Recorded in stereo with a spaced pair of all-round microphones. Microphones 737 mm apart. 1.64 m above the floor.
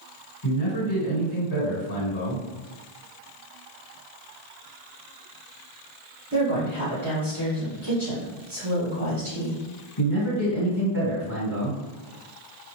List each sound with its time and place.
0.4 s a man speaking: 25° left (ahead or behind), 1.6 m
6.3 s a woman speaking: 25° right (ahead or behind), 1.2 m
10.0 s a man speaking: 25° left (ahead or behind), 1.7 m